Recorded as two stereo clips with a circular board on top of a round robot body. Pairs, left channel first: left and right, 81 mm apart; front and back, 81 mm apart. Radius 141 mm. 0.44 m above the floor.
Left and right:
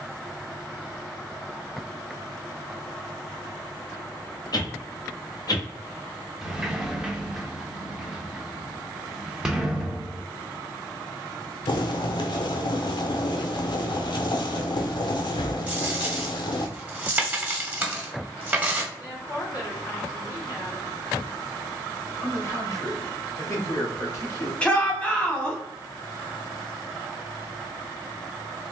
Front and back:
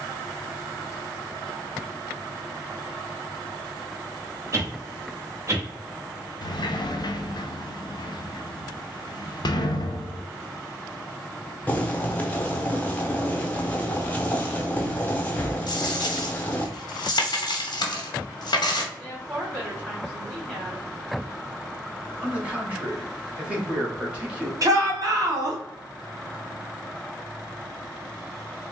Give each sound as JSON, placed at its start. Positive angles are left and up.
{"t": 4.5, "sound": "a whoosh", "azimuth_deg": 130, "distance_m": 0.9}
{"t": 6.4, "sound": "a sliding door", "azimuth_deg": -10, "distance_m": 0.6}
{"t": 11.7, "sound": "boiling", "azimuth_deg": 70, "distance_m": 0.6}
{"t": 15.7, "sound": "a dropped coin", "azimuth_deg": -20, "distance_m": 1.0}
{"t": 18.9, "sound": "a woman speaking", "azimuth_deg": 95, "distance_m": 1.6}
{"t": 22.2, "sound": "a man speaking", "azimuth_deg": 115, "distance_m": 1.8}
{"t": 24.6, "sound": "a shout", "azimuth_deg": 160, "distance_m": 1.6}